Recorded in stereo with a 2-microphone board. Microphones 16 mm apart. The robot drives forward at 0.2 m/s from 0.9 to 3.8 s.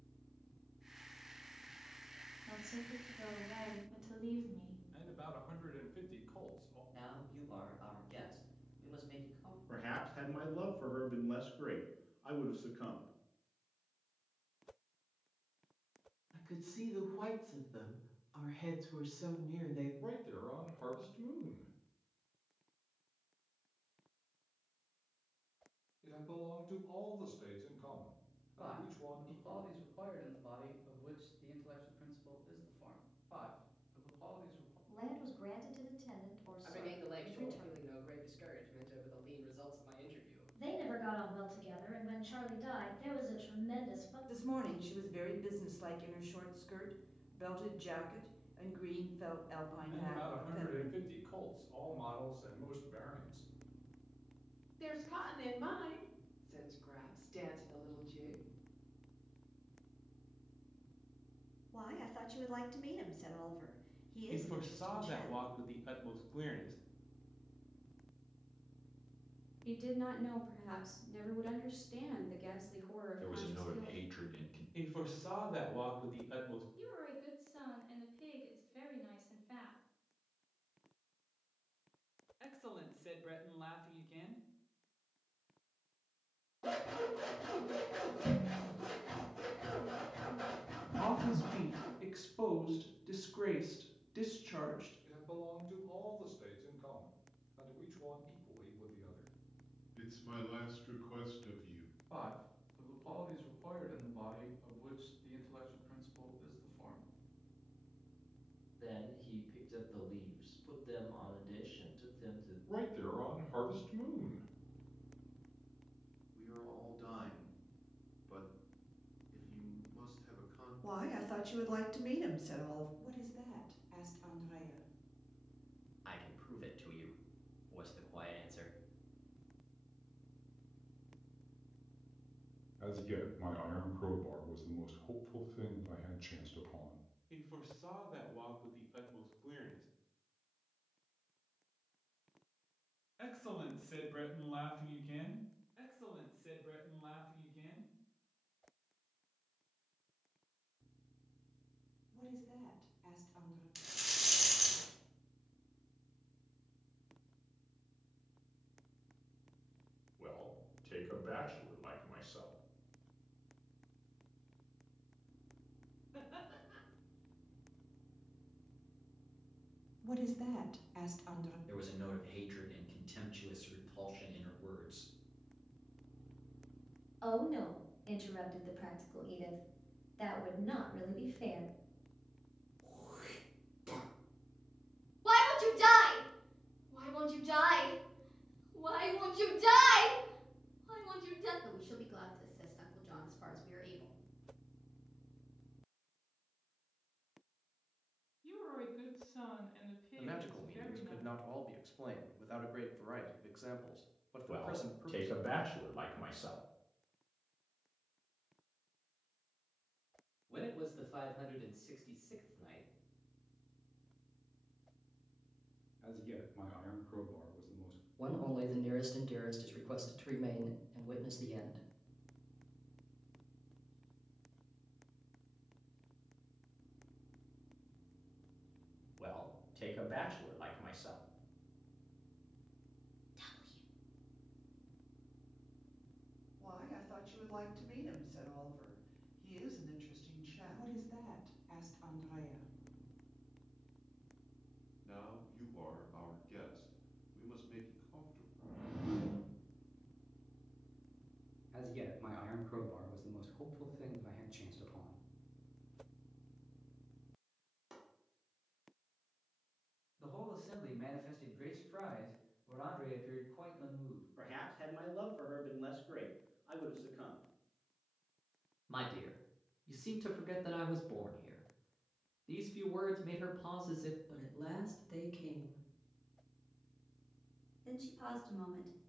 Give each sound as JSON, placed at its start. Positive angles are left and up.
{"t": 2.5, "sound": "a woman speaking", "side_deg": -30, "distance_m": 0.8}
{"t": 4.9, "sound": "a man speaking", "side_deg": 15, "distance_m": 0.7}
{"t": 6.9, "sound": "a man speaking", "side_deg": -45, "distance_m": 1.1}
{"t": 9.7, "sound": "a man speaking", "side_deg": 0, "distance_m": 0.8}
{"t": 16.3, "sound": "a woman speaking", "side_deg": -5, "distance_m": 1.2}
{"t": 20.0, "sound": "a man speaking", "side_deg": 20, "distance_m": 0.6}
{"t": 26.0, "sound": "a man speaking", "side_deg": 25, "distance_m": 1.0}
{"t": 28.6, "sound": "a man speaking", "side_deg": -30, "distance_m": 1.2}
{"t": 33.3, "sound": "a man speaking", "side_deg": 0, "distance_m": 1.5}
{"t": 34.9, "sound": "a woman speaking", "side_deg": 35, "distance_m": 0.7}
{"t": 36.6, "sound": "a man speaking", "side_deg": -55, "distance_m": 1.7}
{"t": 40.5, "sound": "a woman speaking", "side_deg": -5, "distance_m": 1.0}
{"t": 44.3, "sound": "a woman speaking", "side_deg": -10, "distance_m": 0.6}
{"t": 49.9, "sound": "a man speaking", "side_deg": -15, "distance_m": 1.8}
{"t": 54.8, "sound": "a woman speaking", "side_deg": -30, "distance_m": 1.9}
{"t": 61.7, "sound": "a woman speaking", "side_deg": 45, "distance_m": 0.7}
{"t": 64.3, "sound": "a man speaking", "side_deg": 45, "distance_m": 0.5}
{"t": 69.7, "sound": "a woman speaking", "side_deg": 15, "distance_m": 0.9}
{"t": 73.2, "sound": "a man speaking", "side_deg": 35, "distance_m": 0.9}
{"t": 74.7, "sound": "a man speaking", "side_deg": 20, "distance_m": 1.3}
{"t": 76.8, "sound": "a woman speaking", "side_deg": -25, "distance_m": 1.0}
{"t": 82.4, "sound": "a man speaking", "side_deg": -25, "distance_m": 0.5}
{"t": 86.6, "sound": "scissors", "side_deg": 0, "distance_m": 0.9}
{"t": 91.0, "sound": "a woman speaking", "side_deg": -15, "distance_m": 0.7}
{"t": 95.0, "sound": "a man speaking", "side_deg": -55, "distance_m": 1.8}
{"t": 100.0, "sound": "a man speaking", "side_deg": 40, "distance_m": 1.5}
{"t": 102.1, "sound": "a man speaking", "side_deg": -10, "distance_m": 1.9}
{"t": 108.8, "sound": "a man speaking", "side_deg": 35, "distance_m": 1.3}
{"t": 112.7, "sound": "a man speaking", "side_deg": -25, "distance_m": 1.2}
{"t": 116.3, "sound": "a man speaking", "side_deg": -15, "distance_m": 1.2}
{"t": 120.8, "sound": "a woman speaking", "side_deg": 0, "distance_m": 0.6}
{"t": 123.0, "sound": "a woman speaking", "side_deg": -60, "distance_m": 1.6}
{"t": 126.0, "sound": "a man speaking", "side_deg": 30, "distance_m": 0.7}
{"t": 132.8, "sound": "a man speaking", "side_deg": 0, "distance_m": 0.7}
{"t": 137.3, "sound": "a man speaking", "side_deg": -20, "distance_m": 0.6}
{"t": 143.2, "sound": "a man speaking", "side_deg": 25, "distance_m": 0.9}
{"t": 145.8, "sound": "a man speaking", "side_deg": -45, "distance_m": 0.8}
{"t": 152.1, "sound": "a woman speaking", "side_deg": -15, "distance_m": 1.7}
{"t": 153.8, "sound": "a rattle", "side_deg": -15, "distance_m": 0.7}
{"t": 160.2, "sound": "a man speaking", "side_deg": -5, "distance_m": 1.3}
{"t": 166.1, "sound": "laughter", "side_deg": -60, "distance_m": 2.0}
{"t": 170.0, "sound": "a woman speaking", "side_deg": -35, "distance_m": 0.6}
{"t": 171.7, "sound": "a man speaking", "side_deg": -50, "distance_m": 1.8}
{"t": 177.2, "sound": "a woman speaking", "side_deg": 30, "distance_m": 1.3}
{"t": 182.8, "sound": "throat clearing", "side_deg": -65, "distance_m": 1.8}
{"t": 185.2, "sound": "a shout", "side_deg": -15, "distance_m": 1.8}
{"t": 191.6, "sound": "a woman speaking", "side_deg": 30, "distance_m": 0.9}
{"t": 198.4, "sound": "a woman speaking", "side_deg": 40, "distance_m": 0.9}
{"t": 200.2, "sound": "a man speaking", "side_deg": -10, "distance_m": 0.6}
{"t": 204.5, "sound": "a man speaking", "side_deg": 5, "distance_m": 0.5}
{"t": 210.5, "sound": "a man speaking", "side_deg": 25, "distance_m": 1.2}
{"t": 216.0, "sound": "a man speaking", "side_deg": 30, "distance_m": 1.0}
{"t": 218.2, "sound": "a man speaking", "side_deg": -45, "distance_m": 0.8}
{"t": 229.2, "sound": "a man speaking", "side_deg": -70, "distance_m": 1.1}
{"t": 233.4, "sound": "whispering", "side_deg": -40, "distance_m": 0.7}
{"t": 236.6, "sound": "a woman speaking", "side_deg": -40, "distance_m": 1.9}
{"t": 240.7, "sound": "a woman speaking", "side_deg": -45, "distance_m": 1.8}
{"t": 245.1, "sound": "a man speaking", "side_deg": 35, "distance_m": 0.8}
{"t": 248.6, "sound": "a whoosh", "side_deg": -40, "distance_m": 1.0}
{"t": 251.7, "sound": "a man speaking", "side_deg": -55, "distance_m": 1.3}
{"t": 257.9, "sound": "chopping", "side_deg": -35, "distance_m": 0.9}
{"t": 260.2, "sound": "a man speaking", "side_deg": -10, "distance_m": 1.6}
{"t": 264.4, "sound": "a man speaking", "side_deg": -60, "distance_m": 1.5}
{"t": 268.9, "sound": "a man speaking", "side_deg": -5, "distance_m": 0.5}
{"t": 274.3, "sound": "a woman speaking", "side_deg": 10, "distance_m": 1.1}
{"t": 277.9, "sound": "a woman speaking", "side_deg": 30, "distance_m": 1.4}